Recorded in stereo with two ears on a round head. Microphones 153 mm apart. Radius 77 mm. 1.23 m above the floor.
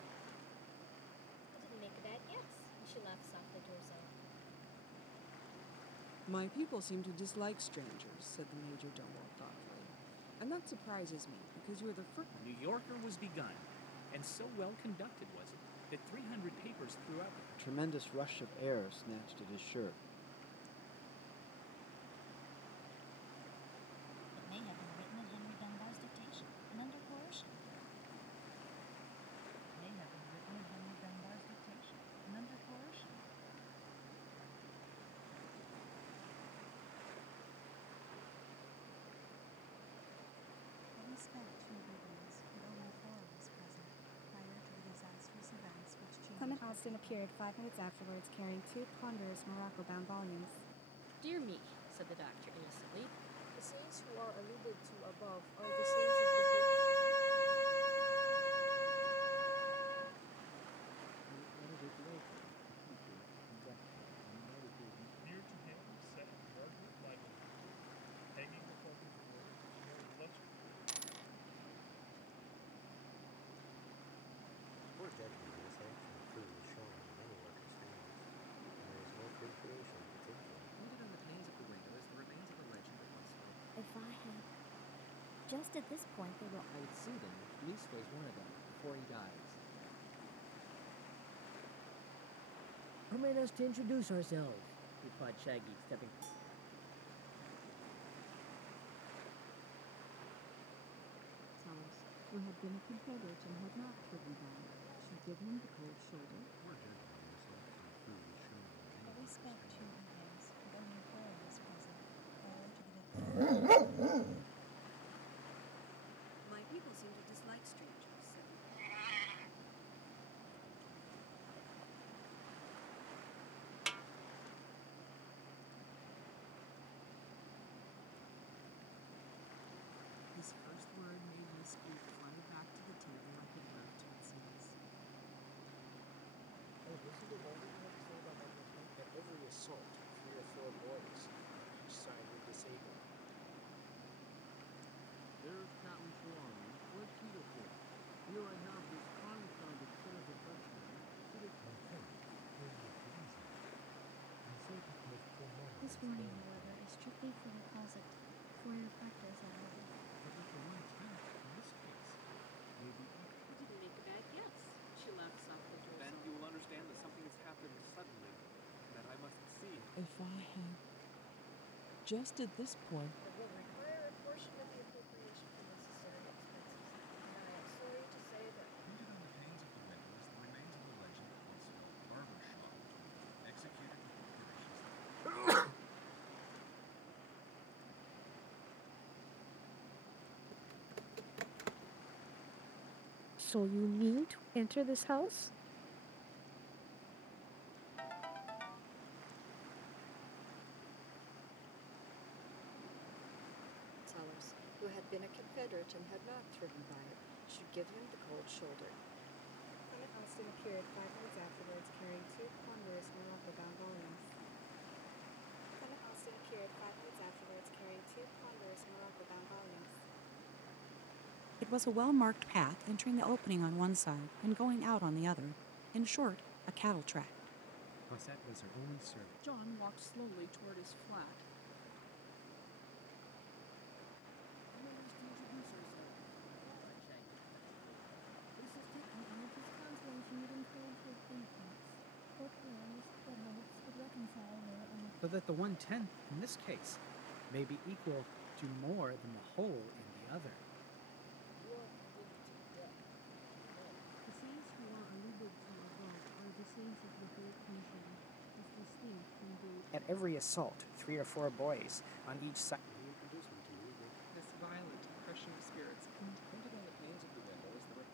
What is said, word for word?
Did he make a bad guess? She laughed softly to herself. My people seem to dislike strangers, said the Major Domo thoughtfully. And that surprises me, because you are the first... New Yorker was begun, and so well conducted was it, that three hundred papers throughout the... A tremendous rush of air snatched at his shirt. It may have been written at Henry Dunbar's dictation, and under coercion. It may have been written at Henry Dunbar's dictation, and under coercion. Clement Austin appeared five minutes afterwards carrying two ponderous Morocco-bound volumes. Dear me, said the doctor innocently, the saints who are alluded to above are the saints of the near to him sat Margaret Michael, hanging before the door, wearing much. Poor deputy was actually clearly shown in many workers' families, and there is no appreciation in particular. Painted on the panes of the window is the remains of a legend of Hunsford. If I had... Just at this point, they will... I would see them, leastways one of them, before he dies. Permit us to introduce ourselves, replied Shaggy, stepping... Thomas, who had been a Confederate and had not hidden down, she gave him the cold shoulder. Poor gentleman was also clearly shown. A respect to events, but only Cora was present, prior to the death. My people seem to dislike strangers, said he. His first word made Miss Greek flutter back to the table like a bird to its nest. Oh, this is the moment you have to say about that complaint that every assault, three or four boys, each side were disabled. There's Captain Trelawney. What's he to for? Here I have this confounded Senator Dutchman. This warning, however, is strictly for the closet, for your practice, however. But with the one attack, in this case, maybe... You didn't make a bad guess. She laughed softly to herself. Then you will understand that something has happened suddenly, that I must see. If I had... Just at this point... It will require a portion of the appropriation for necessary expenses, and I am sorry to say that... Printed on the panes of the window is the remains of the legend of Huntsville barber shop, executed with the So you mean to enter this house? Sellers, who had been a Confederate and had not thriven by it, should give him the cold shoulder. Clement Austin appeared five minutes afterwards carrying two ponderous Morocco-bound volumes. Clement Austin appeared five minutes afterwards carrying two ponderous Morocco-bound volumes. It was a well-marked path entering the opening on one side and going out on the other. In short, a cattle track. Cosette was her only servant. John walked slowly toward his flat. This is technically his translation would encourage his influence. Both plans that hopes would reconcile their own. So that the one-tenth in this case may be equal to more than the whole in the other. The saints who are alluded to above are the saints of the great nation, as distinct from the... At every assault, three or four boys on each side... This violent, crushing spirits printed on the panes of the window is the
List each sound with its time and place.
1.5 s a woman speaking: 45° left (ahead or behind)
6.3 s a woman speaking: 30° left (ahead or behind)
12.3 s a man speaking: 55° left (ahead or behind)
17.5 s a man speaking: 30° left (ahead or behind)
24.4 s a woman speaking: 35° left (ahead or behind)
29.6 s a woman speaking: 10° left (ahead or behind)
41.0 s a woman speaking: 15° right (ahead or behind)
46.4 s a woman speaking: 30° left (ahead or behind)
51.2 s a woman speaking: 60° right (ahead or behind)
53.6 s a woman speaking: 20° left (ahead or behind)
55.6 s a violin: 15° left (ahead or behind)
61.3 s a man speaking: 15° left (ahead or behind)
65.2 s a man speaking: 50° left (ahead or behind)
70.9 s a dropped coin: 10° right (ahead or behind)
75.0 s a man speaking: 15° left (ahead or behind)
80.8 s a man speaking: 80° left
83.8 s a woman speaking: 10° left (ahead or behind)
86.7 s a man speaking: 20° left (ahead or behind)
93.1 s a man speaking: 80° right
96.2 s a bell: 45° right (ahead or behind)
101.6 s a woman speaking: 20° right (ahead or behind)
106.6 s a man speaking: 75° left (ahead or behind)
109.1 s a woman speaking: 35° left (ahead or behind)
113.1 s a dog barking: 45° right (ahead or behind)
116.5 s a woman speaking: 80° left
118.7 s a cat meowing: 55° right (ahead or behind)
123.9 s a snare drum: centre (ahead or behind)
130.3 s a woman speaking: 85° left
136.9 s a man speaking: 25° right (ahead or behind)
139.0 s a man speaking: 25° right (ahead or behind)
145.4 s a man speaking: 5° left (ahead or behind)
151.6 s a man speaking: 15° right (ahead or behind)
155.8 s a woman speaking: 65° right (ahead or behind)
160.2 s a man speaking: 70° left (ahead or behind)
163.5 s a woman speaking: 80° left
166.0 s a man speaking: 15° left (ahead or behind)
170.0 s a woman speaking: 35° left (ahead or behind)
173.2 s a woman speaking: 55° left (ahead or behind)
178.8 s a man speaking: 80° left
185.2 s a sneeze: 15° right (ahead or behind)
190.5 s typing on a keyboard: 80° right
193.4 s a woman speaking: 10° right (ahead or behind)
198.0 s a ringtone: 10° left (ahead or behind)
204.1 s a woman speaking: 50° right (ahead or behind)
209.9 s a woman speaking: 40° left (ahead or behind)
215.8 s a woman speaking: 40° left (ahead or behind)
221.6 s a woman speaking: 45° right (ahead or behind)
228.1 s a man speaking: 70° left (ahead or behind)
229.4 s a woman speaking: 80° left
234.7 s a man speaking: 75° left (ahead or behind)
239.1 s a woman speaking: 10° right (ahead or behind)
245.2 s a man speaking: 60° right (ahead or behind)
251.6 s a man speaking: 35° left (ahead or behind)
254.3 s a woman speaking: 75° left (ahead or behind)
259.9 s a man speaking: 15° left (ahead or behind)
262.9 s a man speaking: 50° left (ahead or behind)
264.3 s a woman speaking: 75° left (ahead or behind)
266.5 s a man speaking: 30° left (ahead or behind)